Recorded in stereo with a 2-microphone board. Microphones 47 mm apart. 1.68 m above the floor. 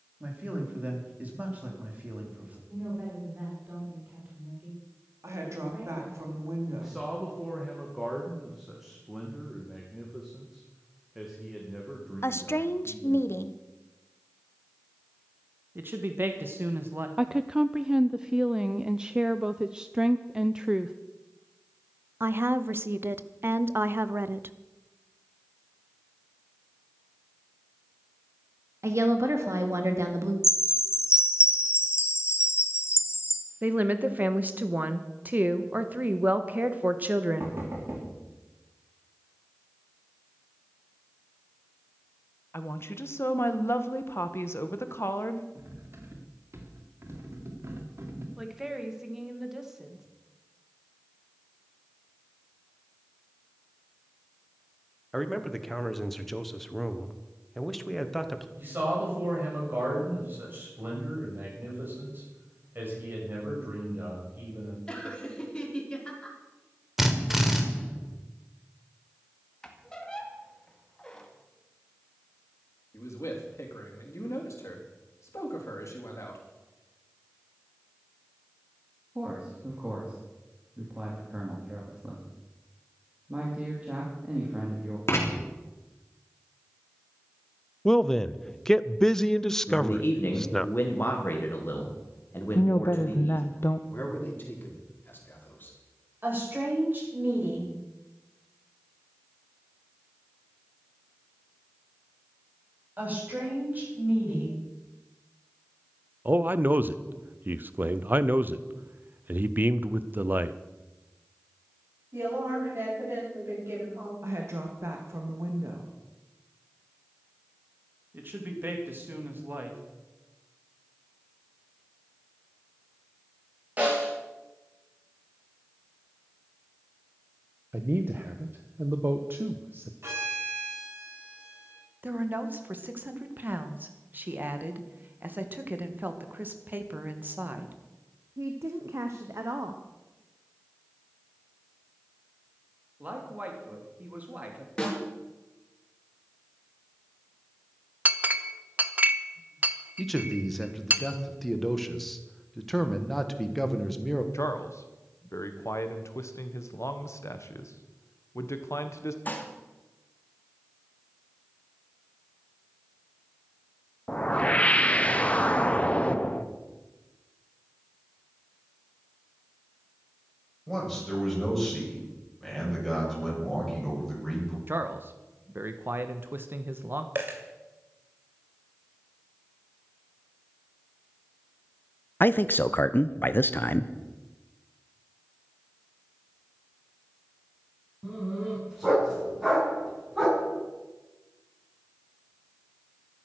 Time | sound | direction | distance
0.2 | a man speaking | 35° right (ahead or behind) | 3.5 m
2.7 | a woman speaking | 40° right (ahead or behind) | 4.5 m
5.2 | a woman speaking | 85° right | 4 m
6.8 | a man speaking | 5° right (ahead or behind) | 2.5 m
12.2 | a woman speaking | 60° left (ahead or behind) | 0.8 m
15.8 | a man speaking | 50° right (ahead or behind) | 1.3 m
17.2 | a woman speaking | 15° right (ahead or behind) | 0.5 m
22.2 | a woman speaking | 50° right (ahead or behind) | 0.6 m
28.8 | a woman speaking | 75° right (ahead or behind) | 2 m
30.4 | a chime | 65° left (ahead or behind) | 1.3 m
33.6 | a woman speaking | 35° right (ahead or behind) | 1.2 m
37.4 | knocking | 60° right (ahead or behind) | 3.5 m
42.5 | a woman speaking | 60° left (ahead or behind) | 1.2 m
45.5 | cutlery clinking | 65° right (ahead or behind) | 2.5 m
48.4 | a woman speaking | 10° right (ahead or behind) | 2 m
55.1 | a man speaking | 5° left (ahead or behind) | 1.3 m
58.6 | a man speaking | 45° right (ahead or behind) | 7 m
64.9 | laughter | 20° left (ahead or behind) | 4.5 m
67.0 | a drill | 5° right (ahead or behind) | 2.5 m
69.6 | a squeak | 15° left (ahead or behind) | 2 m
72.9 | a man speaking | 90° left | 3.5 m
79.2 | a man speaking | 25° right (ahead or behind) | 3 m
85.1 | writing | 65° left (ahead or behind) | 3.5 m
87.8 | a man speaking | 10° left (ahead or behind) | 0.6 m
89.7 | a man speaking | 50° left (ahead or behind) | 1.8 m
92.5 | a woman speaking | 55° left (ahead or behind) | 0.6 m
93.9 | a man speaking | 45° left (ahead or behind) | 4 m
96.2 | a woman speaking | 45° right (ahead or behind) | 9.5 m
103.0 | a woman speaking | 40° right (ahead or behind) | 9.5 m
106.2 | a man speaking | 40° right (ahead or behind) | 0.7 m
112.1 | a woman speaking | 65° right (ahead or behind) | 10 m
114.2 | a woman speaking | 70° right (ahead or behind) | 1.7 m
118.1 | a man speaking | 45° right (ahead or behind) | 2.5 m
123.8 | a snare drum | 35° right (ahead or behind) | 7.5 m
127.7 | a man speaking | 45° right (ahead or behind) | 0.9 m
130.0 | a violin | 65° right (ahead or behind) | 6 m
132.0 | a woman speaking | 40° right (ahead or behind) | 1.6 m
138.4 | a woman speaking | 80° right | 1.0 m
143.0 | a man speaking | 35° right (ahead or behind) | 3 m
144.8 | a snare drum | 15° left (ahead or behind) | 6 m
148.1 | a clink | 35° right (ahead or behind) | 0.8 m
150.0 | a man speaking | 5° left (ahead or behind) | 1.5 m
154.3 | a man speaking | 80° left | 1.5 m
159.2 | dishes clattering | 40° left (ahead or behind) | 2 m
164.1 | a whoosh | 30° left (ahead or behind) | 0.7 m
170.7 | a man speaking | centre (ahead or behind) | 8 m
174.7 | a man speaking | 50° right (ahead or behind) | 1.0 m
177.2 | a dropped coin | 50° right (ahead or behind) | 2 m
182.2 | a man speaking | 45° left (ahead or behind) | 0.6 m
188.0 | a dog barking | 10° right (ahead or behind) | 7.5 m